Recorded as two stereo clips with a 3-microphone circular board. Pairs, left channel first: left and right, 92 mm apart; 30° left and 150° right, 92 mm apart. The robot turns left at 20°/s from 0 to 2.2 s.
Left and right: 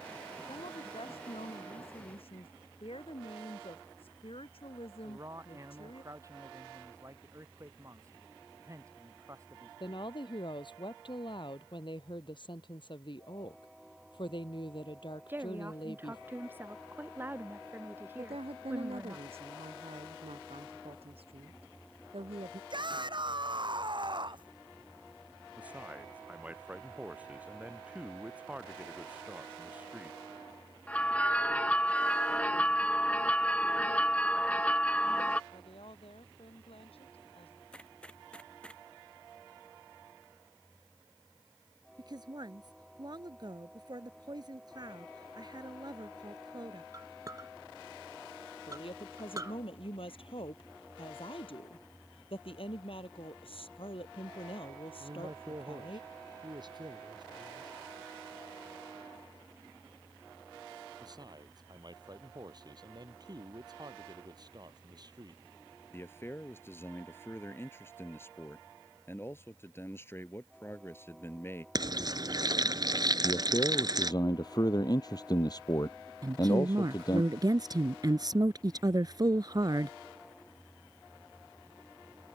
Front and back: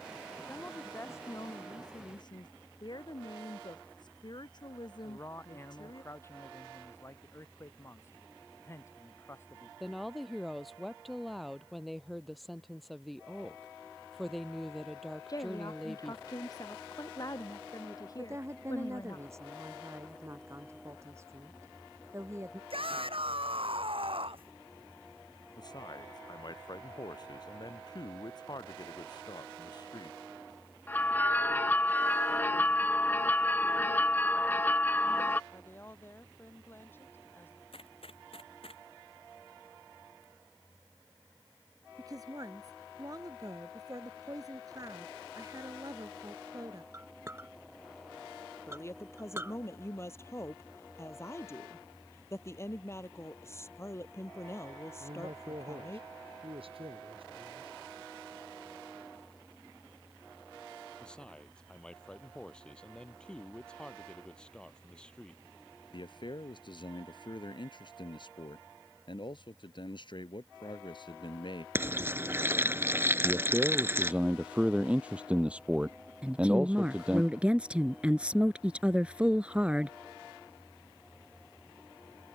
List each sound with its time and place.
0.5 s a woman speaking: 105° left; by 6.0 s 75° left
5.0 s a man speaking: 30° right
9.8 s a woman speaking: 120° left
15.3 s a woman speaking: 20° right
18.2 s a woman speaking: 90° right
22.7 s a shout: 125° right
25.6 s a man speaking: 15° right
30.9 s a bell: 45° left
35.5 s a woman speaking: 100° left
37.7 s a gunshot: 10° left
42.0 s a woman speaking: 110° right
46.9 s a clink: 100° right
48.7 s a woman speaking: 90° left
55.0 s a man speaking: 130° right
61.0 s a man speaking: 50° right
65.9 s a man speaking: 30° left
71.8 s frying: 95° right
73.2 s a man speaking: 135° left
76.2 s a woman speaking: 75° right